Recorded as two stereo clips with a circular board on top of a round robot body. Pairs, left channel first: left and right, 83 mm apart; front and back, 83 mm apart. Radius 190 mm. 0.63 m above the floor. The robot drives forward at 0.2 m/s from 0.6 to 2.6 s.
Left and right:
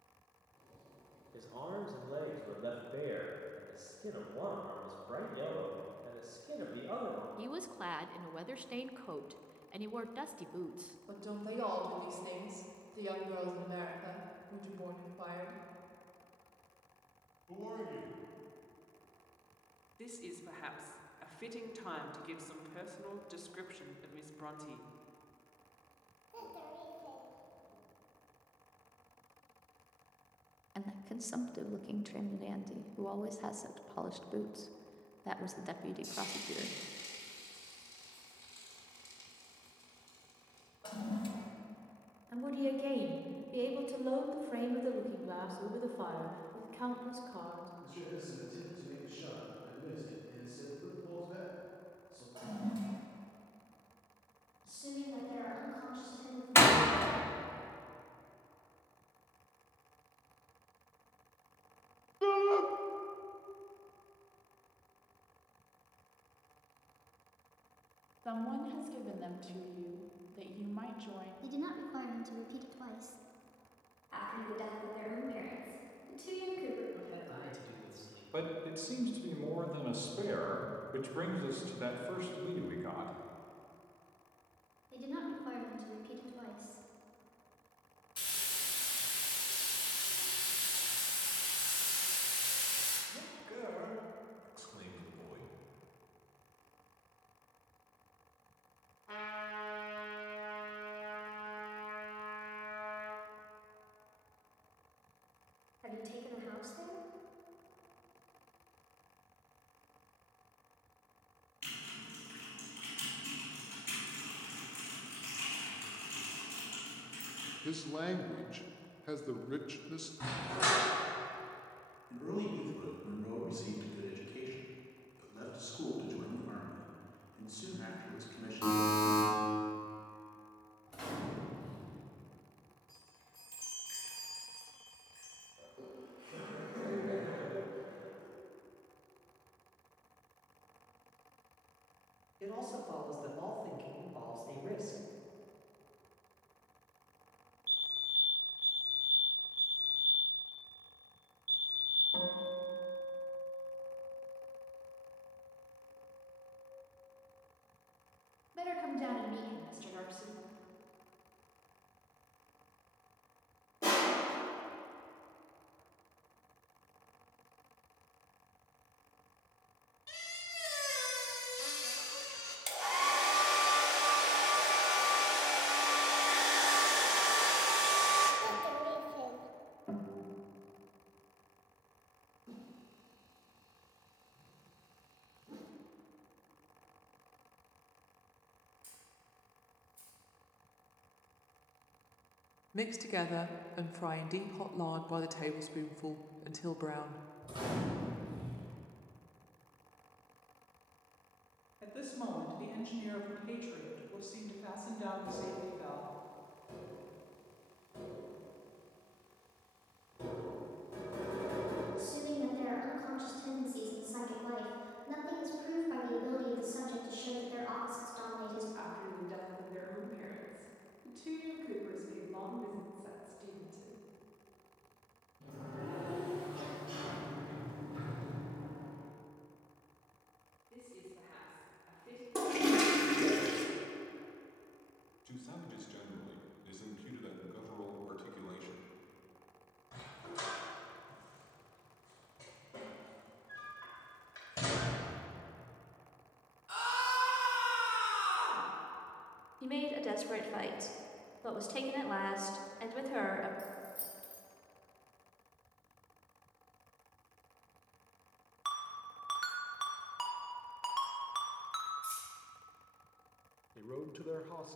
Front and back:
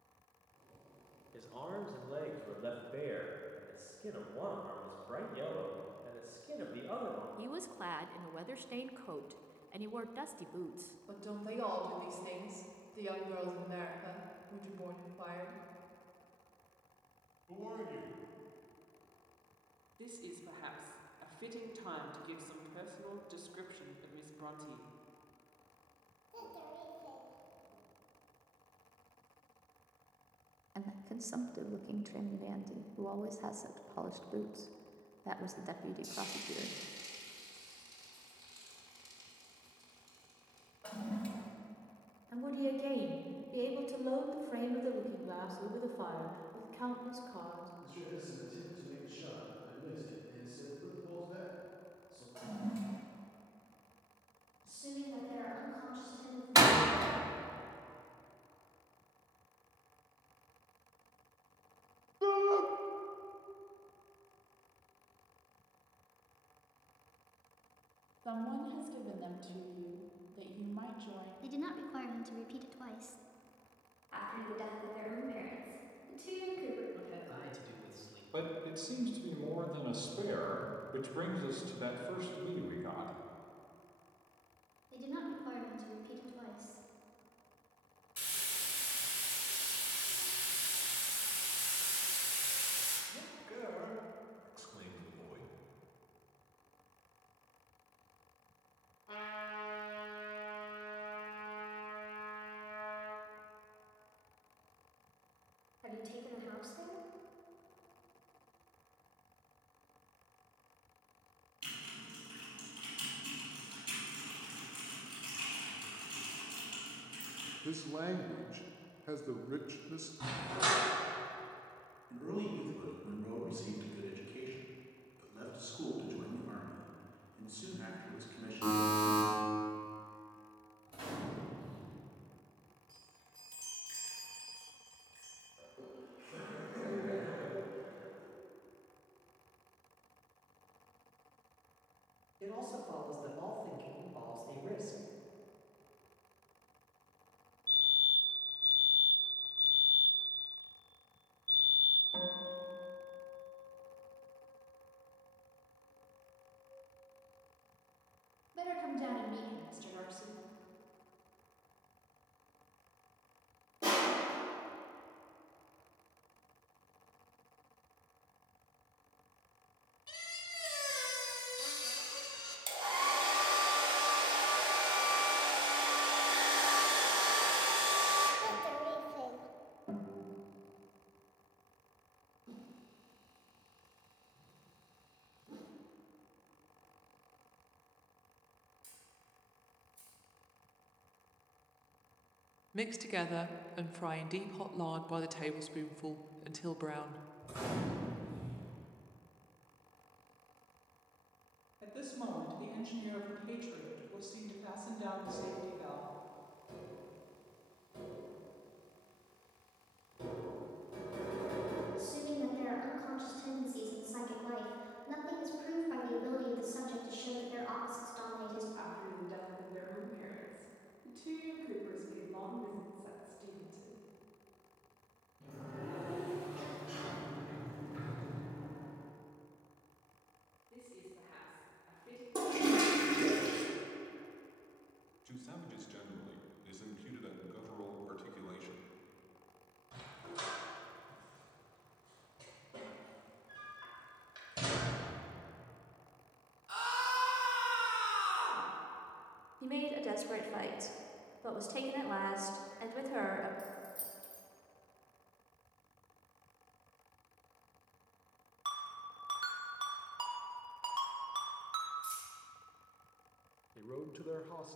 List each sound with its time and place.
1.3 s a man speaking: 95° right, 0.8 m; by 7.3 s 120° right, 0.8 m
7.4 s a woman speaking: 150° right, 0.5 m
11.1 s a woman speaking: 135° right, 1.2 m
17.5 s a man speaking: 115° left, 2 m
20.0 s a woman speaking: 175° left, 0.9 m
26.3 s a child speaking: 160° right, 1.1 m
30.8 s a woman speaking: 175° left, 0.6 m
36.0 s frying: 140° left, 1.8 m
40.8 s a toilet flushing: 75° left, 0.8 m
42.3 s a woman speaking: 145° right, 1.1 m
47.8 s a man speaking: 155° left, 2.5 m
52.4 s a toilet flushing: 130° right, 1.6 m
54.6 s a woman speaking: 125° left, 2.5 m
56.5 s a door slam: 145° left, 0.9 m
62.2 s a shout: 165° left, 0.7 m
68.2 s a woman speaking: 170° right, 1.0 m
71.4 s a woman speaking: 80° right, 0.8 m
74.1 s a woman speaking: 120° left, 2 m
76.9 s a man speaking: 135° right, 1.8 m
78.3 s a man speaking: 155° right, 1.1 m
84.9 s a woman speaking: 155° right, 1.8 m
88.2 s frying: 115° left, 1.7 m
93.1 s a man speaking: 145° right, 1.7 m
99.1 s a trumpet: 30° left, 0.7 m
105.8 s a woman speaking: 150° right, 1.5 m
111.6 s typing on a keyboard: 150° left, 2 m
117.6 s a man speaking: 170° left, 0.6 m
120.2 s a dog barking: 155° left, 2.5 m
122.1 s a man speaking: 125° left, 1.6 m
128.6 s a buzzer: 135° left, 2.5 m
130.9 s a gunshot: 175° left, 1.8 m
132.9 s a chime: 135° left, 1.2 m
135.6 s laughter: 120° right, 2.5 m
142.4 s a man speaking: 170° right, 2 m
147.7 s a fire alarm: 155° right, 2.5 m
152.1 s a guitar: 85° left, 1.2 m
158.6 s a woman speaking: 165° right, 1.5 m
163.8 s crushing: 140° left, 2.5 m
170.1 s a squeak: 40° left, 0.8 m
172.7 s a hair dryer: 175° right, 1.2 m
178.4 s a child speaking: 95° right, 0.5 m
179.9 s a guitar: 160° left, 1.1 m
182.5 s a whoosh: 140° right, 0.7 m
188.8 s a camera shutter: 160° right, 2.5 m
192.7 s a woman speaking: 85° left, 0.6 m
197.4 s a gunshot: 125° right, 2.5 m
201.8 s a woman speaking: 160° left, 1.7 m
205.2 s tapping: 150° left, 2.5 m
211.9 s a woman speaking: 145° right, 2 m
218.7 s a woman speaking: 175° right, 1.7 m
225.4 s a sliding door: 110° right, 1.7 m
230.7 s a woman speaking: 165° left, 2.5 m
232.3 s a toilet flushing: 175° right, 1.6 m
235.2 s a man speaking: 95° left, 1.4 m
239.9 s a dog barking: 140° left, 1.0 m
246.7 s a scream: 155° right, 2.5 m
249.6 s a woman speaking: 155° left, 1.0 m
253.6 s keys jangling: 160° right, 1.3 m
258.6 s a ringtone: straight behind, 1.1 m
262.0 s a dropped coin: 155° left, 1.2 m
263.8 s a man speaking: 45° left, 0.6 m